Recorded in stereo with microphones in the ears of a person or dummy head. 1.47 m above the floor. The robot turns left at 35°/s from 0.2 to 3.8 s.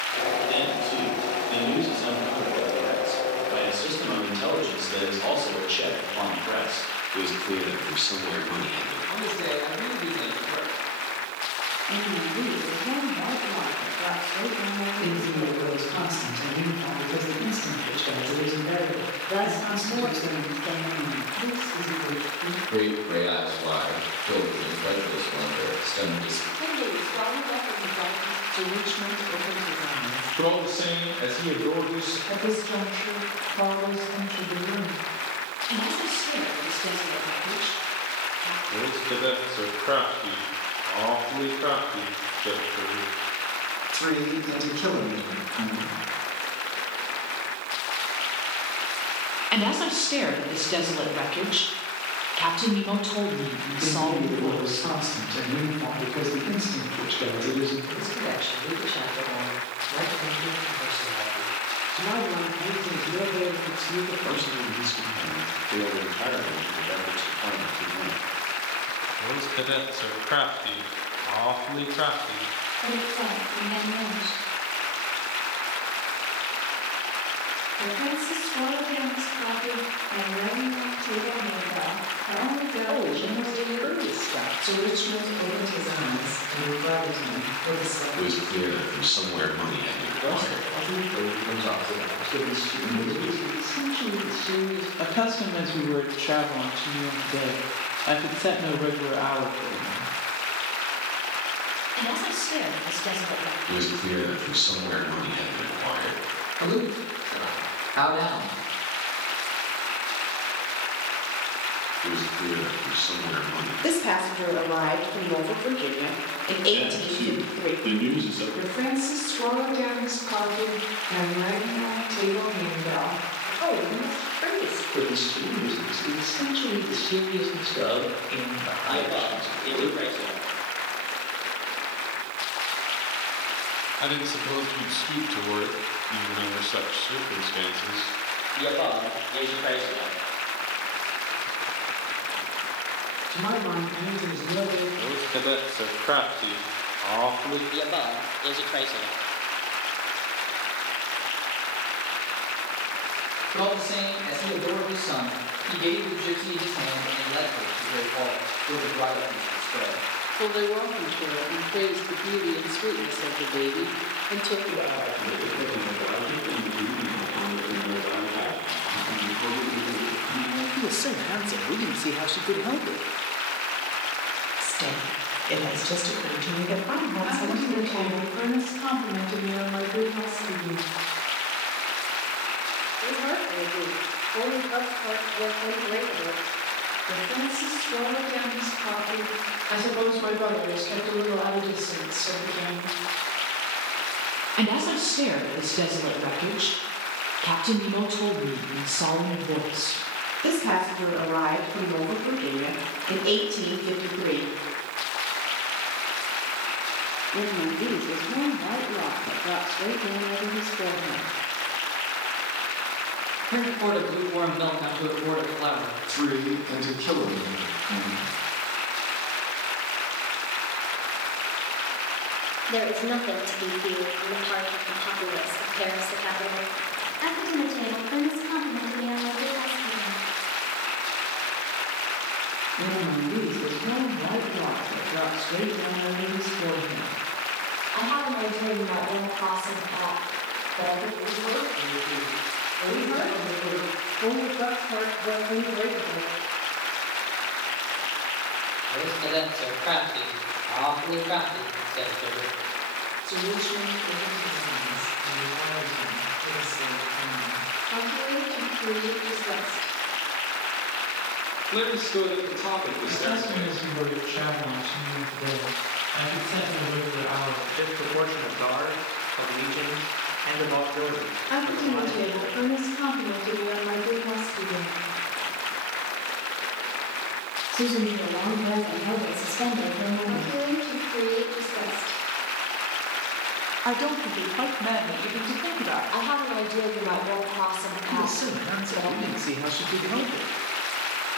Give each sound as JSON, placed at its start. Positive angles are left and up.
{"t": 0.5, "sound": "a man speaking", "azimuth_deg": 105, "distance_m": 2.0}
{"t": 7.1, "sound": "a man speaking", "side_deg": 5, "distance_m": 1.0}
{"t": 9.1, "sound": "a man speaking", "side_deg": 45, "distance_m": 1.0}
{"t": 11.9, "sound": "a woman speaking", "side_deg": -25, "distance_m": 0.5}
{"t": 15.0, "sound": "a man speaking", "side_deg": -50, "distance_m": 1.6}
{"t": 19.3, "sound": "a woman speaking", "side_deg": 0, "distance_m": 0.7}
{"t": 21.4, "sound": "a woman speaking", "side_deg": -40, "distance_m": 1.0}
{"t": 22.7, "sound": "a man speaking", "side_deg": -40, "distance_m": 2.0}
{"t": 26.6, "sound": "a woman speaking", "side_deg": -30, "distance_m": 2.5}
{"t": 28.5, "sound": "a woman speaking", "side_deg": 10, "distance_m": 0.7}
{"t": 30.4, "sound": "a man speaking", "side_deg": -40, "distance_m": 0.7}
{"t": 32.3, "sound": "a woman speaking", "side_deg": -60, "distance_m": 1.2}
{"t": 35.7, "sound": "a woman speaking", "side_deg": -50, "distance_m": 1.1}
{"t": 38.7, "sound": "a man speaking", "side_deg": -15, "distance_m": 0.6}
{"t": 43.9, "sound": "a man speaking", "side_deg": -75, "distance_m": 1.1}
{"t": 49.5, "sound": "a woman speaking", "side_deg": -5, "distance_m": 0.8}
{"t": 53.8, "sound": "a man speaking", "side_deg": -30, "distance_m": 2.0}
{"t": 57.9, "sound": "a man speaking", "side_deg": -40, "distance_m": 1.5}
{"t": 61.9, "sound": "a man speaking", "side_deg": 0, "distance_m": 0.8}
{"t": 64.2, "sound": "a man speaking", "side_deg": -10, "distance_m": 0.9}
{"t": 69.2, "sound": "a man speaking", "side_deg": 70, "distance_m": 0.7}
{"t": 72.8, "sound": "a woman speaking", "side_deg": -15, "distance_m": 2.0}
{"t": 77.8, "sound": "a woman speaking", "side_deg": -45, "distance_m": 2.0}
{"t": 82.9, "sound": "a woman speaking", "side_deg": -15, "distance_m": 0.5}
{"t": 84.6, "sound": "a woman speaking", "side_deg": -65, "distance_m": 1.6}
{"t": 88.2, "sound": "a man speaking", "side_deg": 25, "distance_m": 1.0}
{"t": 90.2, "sound": "a man speaking", "side_deg": 10, "distance_m": 2.5}
{"t": 92.3, "sound": "a man speaking", "side_deg": -15, "distance_m": 0.9}
{"t": 95.0, "sound": "a woman speaking", "side_deg": 25, "distance_m": 0.5}
{"t": 102.0, "sound": "a woman speaking", "side_deg": 50, "distance_m": 0.7}
{"t": 103.7, "sound": "a man speaking", "side_deg": -50, "distance_m": 1.8}
{"t": 106.6, "sound": "a man speaking", "side_deg": -65, "distance_m": 1.3}
{"t": 112.0, "sound": "a man speaking", "side_deg": 15, "distance_m": 0.7}
{"t": 113.8, "sound": "a woman speaking", "side_deg": 25, "distance_m": 0.9}
{"t": 116.7, "sound": "a man speaking", "side_deg": -40, "distance_m": 1.0}
{"t": 118.5, "sound": "a woman speaking", "side_deg": -15, "distance_m": 1.8}
{"t": 123.6, "sound": "a woman speaking", "side_deg": 25, "distance_m": 0.9}
{"t": 124.9, "sound": "a man speaking", "side_deg": 5, "distance_m": 1.5}
{"t": 128.9, "sound": "a man speaking", "side_deg": 10, "distance_m": 1.7}
{"t": 134.0, "sound": "a man speaking", "side_deg": 70, "distance_m": 0.7}
{"t": 138.6, "sound": "a man speaking", "side_deg": 25, "distance_m": 1.2}
{"t": 143.3, "sound": "a man speaking", "side_deg": -65, "distance_m": 1.2}
{"t": 145.0, "sound": "a man speaking", "side_deg": -15, "distance_m": 0.6}
{"t": 147.7, "sound": "a man speaking", "side_deg": 25, "distance_m": 0.6}
{"t": 153.5, "sound": "a man speaking", "side_deg": -40, "distance_m": 1.3}
{"t": 160.4, "sound": "a woman speaking", "side_deg": 20, "distance_m": 0.8}
{"t": 164.7, "sound": "a man speaking", "side_deg": -35, "distance_m": 1.9}
{"t": 170.8, "sound": "a man speaking", "side_deg": 20, "distance_m": 0.5}
{"t": 174.6, "sound": "a woman speaking", "side_deg": 5, "distance_m": 1.6}
{"t": 177.3, "sound": "a woman speaking", "side_deg": 5, "distance_m": 1.2}
{"t": 183.0, "sound": "a woman speaking", "side_deg": 15, "distance_m": 0.9}
{"t": 187.1, "sound": "a woman speaking", "side_deg": 0, "distance_m": 1.2}
{"t": 189.7, "sound": "a woman speaking", "side_deg": -20, "distance_m": 1.5}
{"t": 194.6, "sound": "a woman speaking", "side_deg": -60, "distance_m": 0.5}
{"t": 200.4, "sound": "a woman speaking", "side_deg": -85, "distance_m": 0.8}
{"t": 207.3, "sound": "a woman speaking", "side_deg": 30, "distance_m": 0.5}
{"t": 213.5, "sound": "a man speaking", "side_deg": -30, "distance_m": 1.1}
{"t": 216.1, "sound": "a man speaking", "side_deg": -55, "distance_m": 1.3}
{"t": 222.7, "sound": "a woman speaking", "side_deg": 10, "distance_m": 0.8}
{"t": 227.2, "sound": "a woman speaking", "side_deg": 55, "distance_m": 0.8}
{"t": 232.8, "sound": "a woman speaking", "side_deg": -70, "distance_m": 1.1}
{"t": 237.9, "sound": "a woman speaking", "side_deg": -30, "distance_m": 1.5}
{"t": 241.2, "sound": "a woman speaking", "side_deg": -35, "distance_m": 2.0}
{"t": 242.9, "sound": "a woman speaking", "side_deg": 35, "distance_m": 1.1}
{"t": 248.9, "sound": "a man speaking", "side_deg": -25, "distance_m": 2.5}
{"t": 253.2, "sound": "a woman speaking", "side_deg": -70, "distance_m": 1.4}
{"t": 257.9, "sound": "a woman speaking", "side_deg": 0, "distance_m": 1.1}
{"t": 261.7, "sound": "a man speaking", "side_deg": 15, "distance_m": 1.0}
{"t": 263.1, "sound": "a woman speaking", "side_deg": -40, "distance_m": 1.9}
{"t": 267.7, "sound": "a man speaking", "side_deg": -65, "distance_m": 0.8}
{"t": 271.5, "sound": "a woman speaking", "side_deg": 55, "distance_m": 0.6}
{"t": 277.7, "sound": "a woman speaking", "side_deg": -45, "distance_m": 1.5}
{"t": 280.3, "sound": "a woman speaking", "side_deg": -45, "distance_m": 2.0}
{"t": 283.9, "sound": "a woman speaking", "side_deg": -20, "distance_m": 0.5}
{"t": 286.1, "sound": "a woman speaking", "side_deg": 55, "distance_m": 0.6}
{"t": 288.1, "sound": "a man speaking", "side_deg": -40, "distance_m": 0.6}